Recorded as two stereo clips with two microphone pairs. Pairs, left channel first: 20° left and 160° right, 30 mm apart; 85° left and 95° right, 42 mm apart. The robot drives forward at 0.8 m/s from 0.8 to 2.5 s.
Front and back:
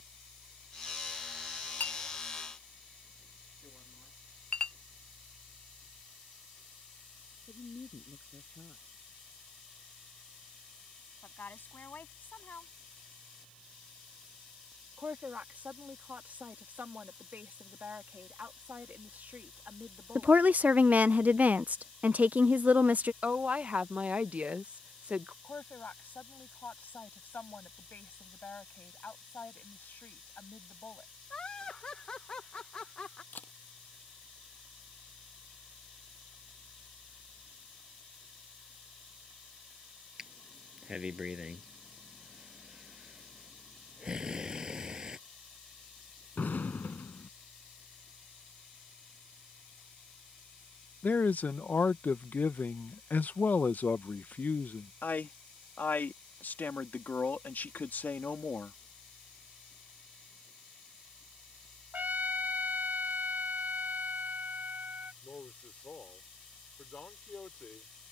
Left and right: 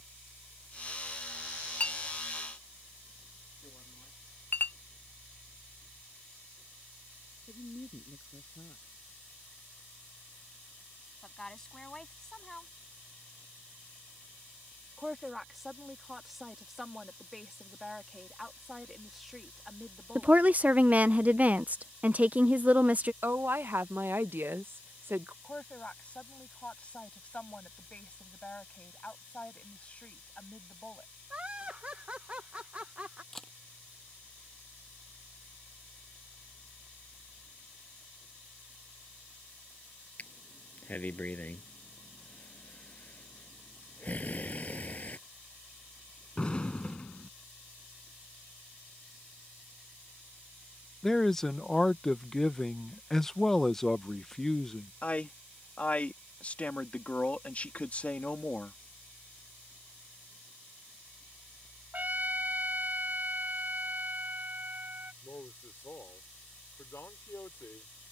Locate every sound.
1.8 s a clink: 30° left; by 4.8 s 70° left
7.5 s a woman speaking: 75° left
11.2 s a woman speaking: 5° left
15.0 s a woman speaking: straight behind
20.1 s a woman speaking: 140° right
23.2 s a woman speaking: 120° right
25.4 s a woman speaking: 25° left
31.3 s laughter: 35° right
33.3 s a camera shutter: straight ahead
40.2 s breathing: 140° left
46.4 s an explosion: 20° left
51.0 s a man speaking: 5° left
55.0 s a man speaking: 25° left
61.9 s a trumpet: 140° right
65.2 s a man speaking: 65° left